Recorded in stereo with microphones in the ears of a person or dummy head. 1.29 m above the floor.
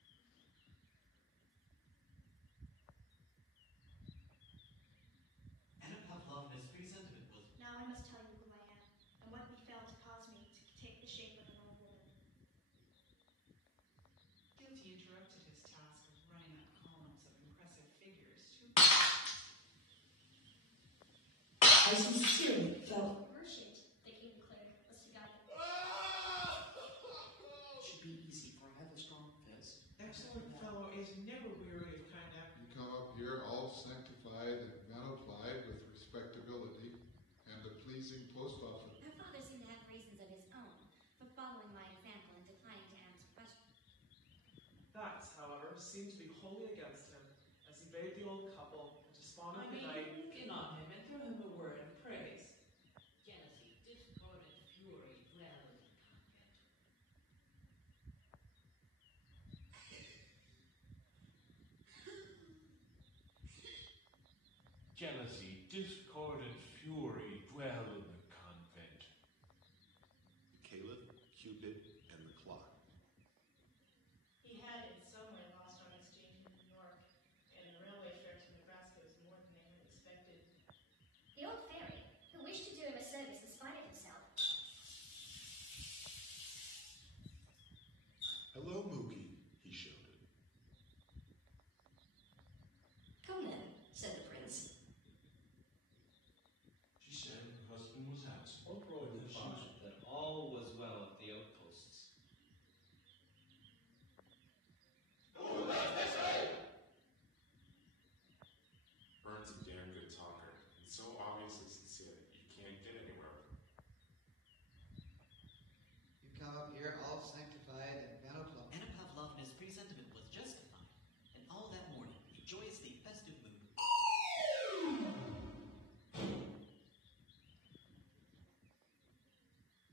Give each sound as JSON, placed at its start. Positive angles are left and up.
{"t": 5.8, "sound": "a man speaking", "side_deg": 60, "distance_m": 2.0}
{"t": 7.6, "sound": "a woman speaking", "side_deg": -60, "distance_m": 1.9}
{"t": 14.6, "sound": "a woman speaking", "side_deg": -45, "distance_m": 2.0}
{"t": 18.8, "sound": "breaking glass", "side_deg": 30, "distance_m": 0.6}
{"t": 21.9, "sound": "a woman speaking", "side_deg": 70, "distance_m": 1.7}
{"t": 23.2, "sound": "a woman speaking", "side_deg": 60, "distance_m": 1.3}
{"t": 25.5, "sound": "crying", "side_deg": 10, "distance_m": 1.0}
{"t": 27.7, "sound": "a woman speaking", "side_deg": 45, "distance_m": 0.7}
{"t": 30.0, "sound": "a woman speaking", "side_deg": 50, "distance_m": 1.2}
{"t": 32.5, "sound": "a man speaking", "side_deg": 65, "distance_m": 0.7}
{"t": 39.0, "sound": "a woman speaking", "side_deg": -45, "distance_m": 0.7}
{"t": 44.9, "sound": "a woman speaking", "side_deg": 0, "distance_m": 1.2}
{"t": 49.5, "sound": "a woman speaking", "side_deg": 45, "distance_m": 1.1}
{"t": 53.2, "sound": "a man speaking", "side_deg": 60, "distance_m": 1.0}
{"t": 59.7, "sound": "a gasp", "side_deg": -60, "distance_m": 0.7}
{"t": 65.0, "sound": "a man speaking", "side_deg": 5, "distance_m": 0.8}
{"t": 70.5, "sound": "a man speaking", "side_deg": -75, "distance_m": 0.5}
{"t": 74.4, "sound": "a woman speaking", "side_deg": 65, "distance_m": 2.0}
{"t": 81.4, "sound": "a man speaking", "side_deg": -15, "distance_m": 1.4}
{"t": 84.4, "sound": "a running tap", "side_deg": 70, "distance_m": 1.9}
{"t": 88.5, "sound": "a man speaking", "side_deg": 0, "distance_m": 0.7}
{"t": 93.2, "sound": "a woman speaking", "side_deg": -65, "distance_m": 1.1}
{"t": 97.0, "sound": "a man speaking", "side_deg": 70, "distance_m": 1.9}
{"t": 98.7, "sound": "a man speaking", "side_deg": 85, "distance_m": 1.8}
{"t": 105.3, "sound": "a shout", "side_deg": 75, "distance_m": 1.1}
{"t": 109.2, "sound": "a man speaking", "side_deg": 60, "distance_m": 1.0}
{"t": 116.2, "sound": "a man speaking", "side_deg": -40, "distance_m": 0.9}
{"t": 118.7, "sound": "a man speaking", "side_deg": 70, "distance_m": 0.8}
{"t": 123.8, "sound": "crushing", "side_deg": 55, "distance_m": 2.5}